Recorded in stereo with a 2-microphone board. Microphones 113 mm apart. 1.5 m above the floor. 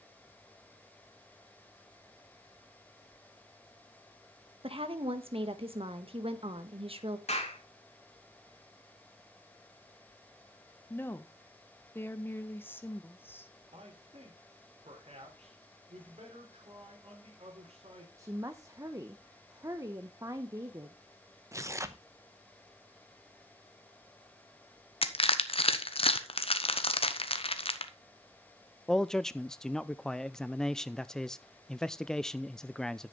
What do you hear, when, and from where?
4.6 s a woman speaking: 55° right (ahead or behind), 1.3 m
7.3 s a clap: 70° left (ahead or behind), 2.5 m
10.9 s a woman speaking: 20° left (ahead or behind), 0.9 m
13.7 s a man speaking: 65° right (ahead or behind), 4 m
18.2 s a woman speaking: 30° right (ahead or behind), 1.0 m
21.5 s tearing paper: 25° right (ahead or behind), 0.9 m
25.0 s crushing: 55° left (ahead or behind), 1.0 m
28.9 s a man speaking: 5° left (ahead or behind), 0.6 m